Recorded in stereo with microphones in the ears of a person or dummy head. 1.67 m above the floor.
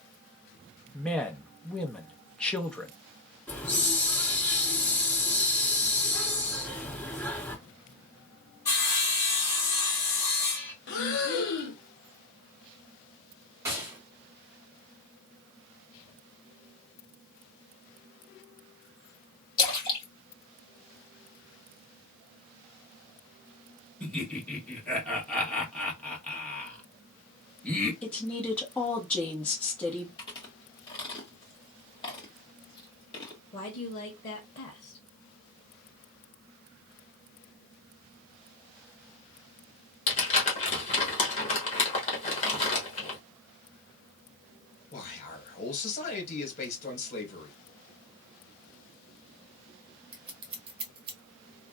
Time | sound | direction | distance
0.9 | a man speaking | 5° left (ahead or behind) | 0.7 m
3.5 | a hiss | 10° left (ahead or behind) | 2.5 m
8.7 | sawing | 25° left (ahead or behind) | 1.4 m
10.9 | breathing | 60° left (ahead or behind) | 0.8 m
13.7 | a gunshot | 15° right (ahead or behind) | 1.7 m
19.6 | a splash | 30° left (ahead or behind) | 1.9 m
24.0 | laughter | 5° left (ahead or behind) | 1.7 m
28.0 | a woman speaking | 10° left (ahead or behind) | 1.2 m
30.2 | chewing | 25° left (ahead or behind) | 2 m
33.5 | a woman speaking | 25° left (ahead or behind) | 0.7 m
40.1 | crumpling | 35° left (ahead or behind) | 1.3 m
44.9 | a man speaking | 35° left (ahead or behind) | 1.6 m
50.1 | scissors | 30° right (ahead or behind) | 1.1 m